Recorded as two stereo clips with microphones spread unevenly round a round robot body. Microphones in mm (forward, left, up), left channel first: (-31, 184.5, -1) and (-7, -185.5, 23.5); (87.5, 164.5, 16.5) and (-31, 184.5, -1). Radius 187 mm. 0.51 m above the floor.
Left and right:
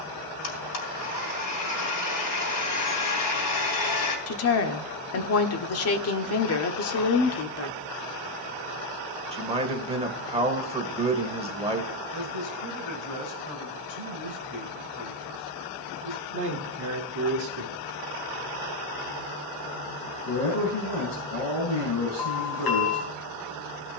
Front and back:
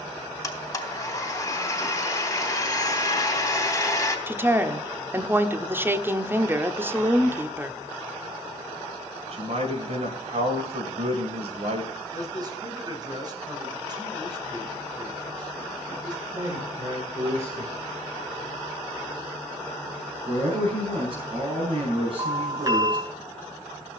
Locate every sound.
0.4 s a blender: 50° left, 3 m
4.3 s a woman speaking: 115° left, 1.2 m
9.3 s a man speaking: 160° right, 1.8 m
12.1 s a man speaking: 120° left, 3.5 m
16.3 s a man speaking: 130° right, 1.5 m
20.2 s a man speaking: 135° left, 4 m
22.2 s a doorbell: 115° left, 4.5 m